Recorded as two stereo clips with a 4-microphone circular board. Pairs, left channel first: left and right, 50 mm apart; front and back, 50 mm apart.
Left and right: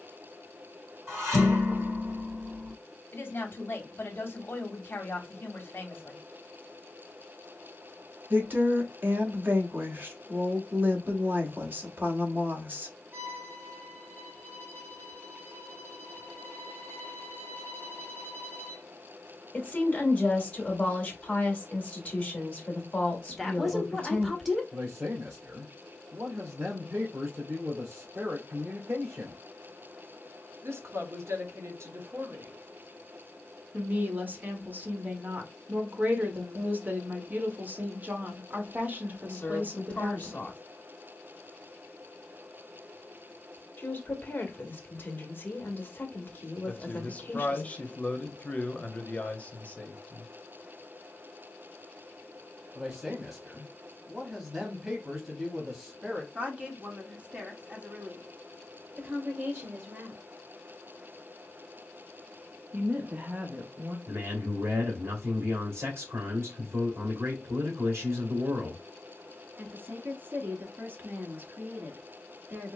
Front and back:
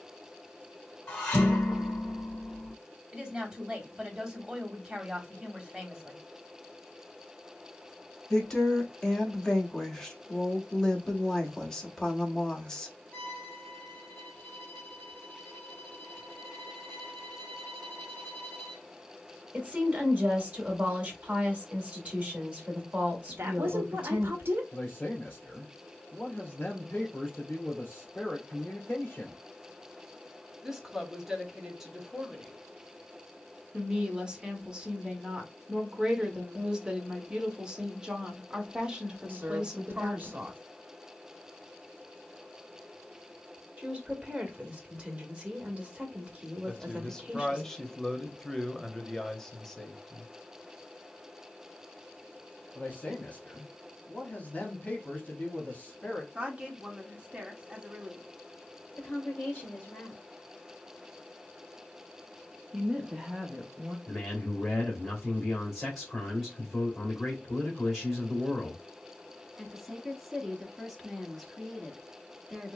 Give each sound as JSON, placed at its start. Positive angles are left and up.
{"t": 1.1, "sound": "dishes clattering", "azimuth_deg": -70, "distance_m": 3.0}
{"t": 3.1, "sound": "a woman speaking", "azimuth_deg": 110, "distance_m": 1.5}
{"t": 8.3, "sound": "a woman speaking", "azimuth_deg": -70, "distance_m": 1.2}
{"t": 13.1, "sound": "a violin", "azimuth_deg": -40, "distance_m": 2.5}
{"t": 19.5, "sound": "a woman speaking", "azimuth_deg": 130, "distance_m": 1.6}
{"t": 23.3, "sound": "a woman speaking", "azimuth_deg": 175, "distance_m": 1.2}
{"t": 24.7, "sound": "a man speaking", "azimuth_deg": -60, "distance_m": 2.0}
{"t": 30.6, "sound": "a woman speaking", "azimuth_deg": -100, "distance_m": 1.4}
{"t": 33.7, "sound": "a woman speaking", "azimuth_deg": -115, "distance_m": 1.1}
{"t": 39.3, "sound": "a woman speaking", "azimuth_deg": 140, "distance_m": 1.3}
{"t": 43.8, "sound": "a woman speaking", "azimuth_deg": 120, "distance_m": 1.3}
{"t": 46.7, "sound": "a man speaking", "azimuth_deg": 70, "distance_m": 0.9}
{"t": 52.8, "sound": "a man speaking", "azimuth_deg": -10, "distance_m": 1.4}
{"t": 56.4, "sound": "a woman speaking", "azimuth_deg": -125, "distance_m": 1.2}
{"t": 59.0, "sound": "a woman speaking", "azimuth_deg": -55, "distance_m": 2.5}
{"t": 62.7, "sound": "a woman speaking", "azimuth_deg": -110, "distance_m": 0.6}
{"t": 64.1, "sound": "a man speaking", "azimuth_deg": -70, "distance_m": 2.0}
{"t": 69.6, "sound": "a woman speaking", "azimuth_deg": -90, "distance_m": 1.1}